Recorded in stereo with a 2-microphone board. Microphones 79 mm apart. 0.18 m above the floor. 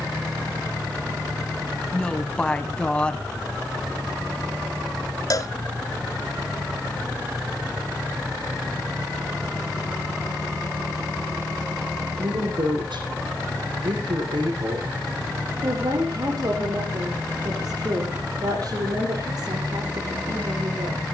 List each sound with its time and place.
1.9 s a woman speaking: 15° left (ahead or behind), 1.3 m
5.3 s a cowbell: 50° left (ahead or behind), 0.6 m
12.2 s a woman speaking: 80° right, 8 m
15.6 s a woman speaking: 55° right (ahead or behind), 5.5 m